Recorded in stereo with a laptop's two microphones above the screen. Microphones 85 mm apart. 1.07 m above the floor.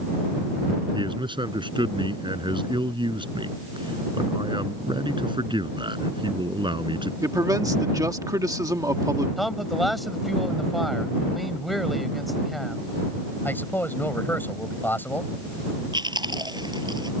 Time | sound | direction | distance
0.9 | a man speaking | 70° right (ahead or behind) | ?
7.2 | a man speaking | 45° right (ahead or behind) | ?
9.4 | a man speaking | centre (ahead or behind) | ?
13.4 | a man speaking | 25° left (ahead or behind) | ?
15.9 | chewing | 55° right (ahead or behind) | ?